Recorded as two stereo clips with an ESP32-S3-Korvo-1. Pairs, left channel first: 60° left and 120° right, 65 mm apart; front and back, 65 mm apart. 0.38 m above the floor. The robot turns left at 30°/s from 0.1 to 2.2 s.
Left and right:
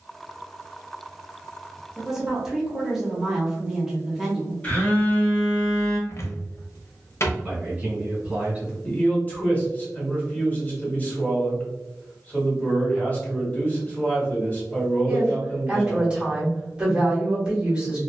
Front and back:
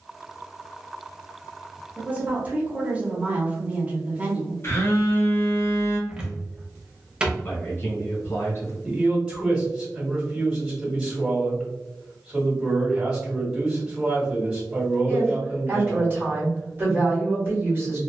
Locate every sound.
2.0 s a woman speaking: 175° left, 0.8 m; by 4.6 s 170° left, 0.8 m
4.6 s a phone buzzing: 5° left, 0.8 m
6.1 s a cupboard door: 105° left, 0.5 m
7.4 s a man speaking: 50° right, 1.6 m
8.8 s a man speaking: 110° left, 1.7 m
15.1 s a woman speaking: straight behind, 1.3 m